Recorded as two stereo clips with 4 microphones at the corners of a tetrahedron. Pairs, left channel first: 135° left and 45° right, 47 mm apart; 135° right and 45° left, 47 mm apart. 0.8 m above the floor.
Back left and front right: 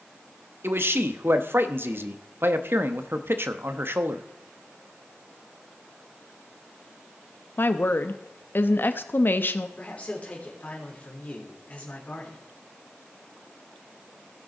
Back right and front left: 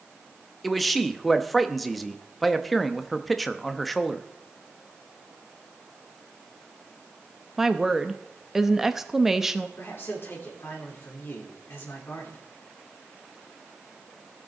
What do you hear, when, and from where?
0.6 s a man speaking: 45° right, 0.8 m
7.6 s a woman speaking: 125° left, 0.8 m
9.8 s a man speaking: 165° right, 3 m